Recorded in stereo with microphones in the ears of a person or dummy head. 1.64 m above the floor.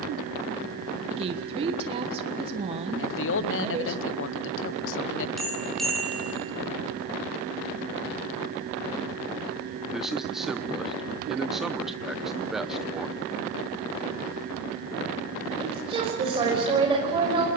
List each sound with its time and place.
1.1 s a woman speaking: 30° right (ahead or behind), 1.4 m
3.0 s a man speaking: 70° left (ahead or behind), 0.8 m
5.4 s a bell: centre (ahead or behind), 2.5 m
9.9 s a man speaking: 5° right (ahead or behind), 0.7 m
15.6 s a woman speaking: 30° right (ahead or behind), 6 m